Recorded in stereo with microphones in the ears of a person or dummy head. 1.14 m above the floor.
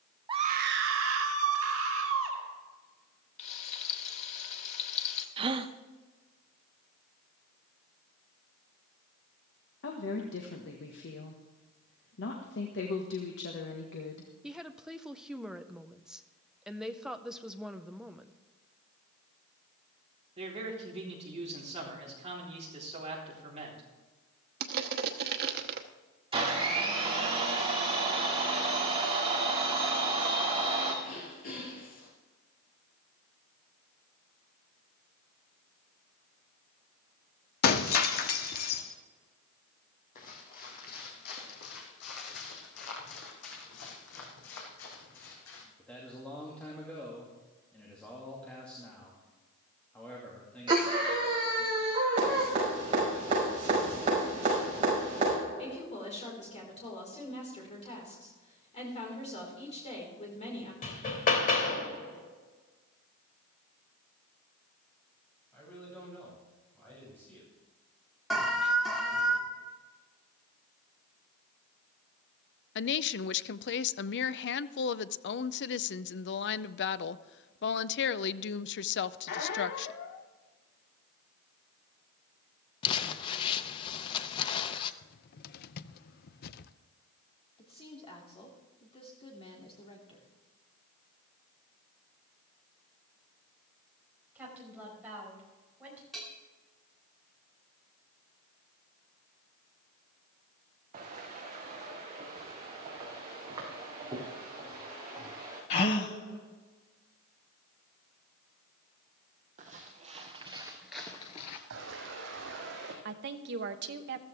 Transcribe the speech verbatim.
How very differently we feel. Not think they will do each other any good. He had a playful humor at moments, and they thought this was one of the moments. They are very convenient to use in summer, as common yeast is so apt to ferment. But that is a long time ago, and it is all past now. However, things... A pupil as sharp as Capitola soon mastered her tasks, and found herself each day with many... I really don't know. I didn't see it. A nation which can place a mere handful of its own citizens in the line of battle voluntarily dooms herself to destruction. It seems, Axel, that this good man is the rector. Captain Blood bowed, went... I think you are too...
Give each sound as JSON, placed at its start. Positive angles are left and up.
{"t": 0.3, "sound": "a scream", "side_deg": -20, "distance_m": 0.5}
{"t": 3.4, "sound": "frying", "side_deg": 40, "distance_m": 1.5}
{"t": 5.4, "sound": "a gasp", "side_deg": -30, "distance_m": 0.7}
{"t": 9.8, "sound": "a woman speaking", "side_deg": 60, "distance_m": 1.4}
{"t": 14.4, "sound": "a woman speaking", "side_deg": 0, "distance_m": 0.7}
{"t": 20.4, "sound": "a man speaking", "side_deg": -35, "distance_m": 3.5}
{"t": 24.6, "sound": "crushing", "side_deg": -55, "distance_m": 1.0}
{"t": 26.3, "sound": "a blender", "side_deg": -30, "distance_m": 2.5}
{"t": 31.0, "sound": "throat clearing", "side_deg": 50, "distance_m": 3.5}
{"t": 37.6, "sound": "breaking glass", "side_deg": 55, "distance_m": 1.1}
{"t": 40.1, "sound": "footsteps", "side_deg": 45, "distance_m": 3.0}
{"t": 45.8, "sound": "a man speaking", "side_deg": 10, "distance_m": 2.5}
{"t": 50.7, "sound": "a scream", "side_deg": -25, "distance_m": 3.5}
{"t": 52.2, "sound": "dripping", "side_deg": -35, "distance_m": 5.5}
{"t": 55.6, "sound": "a woman speaking", "side_deg": 35, "distance_m": 4.5}
{"t": 60.8, "sound": "hammering", "side_deg": 45, "distance_m": 2.0}
{"t": 65.5, "sound": "a man speaking", "side_deg": 15, "distance_m": 8.0}
{"t": 68.3, "sound": "an alarm", "side_deg": 0, "distance_m": 1.7}
{"t": 72.8, "sound": "a woman speaking", "side_deg": 55, "distance_m": 0.5}
{"t": 79.3, "sound": "a squeak", "side_deg": 50, "distance_m": 1.1}
{"t": 82.8, "sound": "crumpling", "side_deg": 30, "distance_m": 0.7}
{"t": 85.0, "sound": "a cupboard door", "side_deg": 55, "distance_m": 0.6}
{"t": 87.6, "sound": "a woman speaking", "side_deg": 30, "distance_m": 2.5}
{"t": 94.3, "sound": "a woman speaking", "side_deg": -5, "distance_m": 4.5}
{"t": 96.1, "sound": "a bell", "side_deg": 0, "distance_m": 2.5}
{"t": 100.9, "sound": "footsteps", "side_deg": -35, "distance_m": 3.0}
{"t": 105.7, "sound": "a gasp", "side_deg": 35, "distance_m": 1.2}
{"t": 109.6, "sound": "footsteps", "side_deg": -40, "distance_m": 2.5}
{"t": 111.7, "sound": "footsteps", "side_deg": -70, "distance_m": 3.5}
{"t": 113.0, "sound": "a woman speaking", "side_deg": -60, "distance_m": 1.1}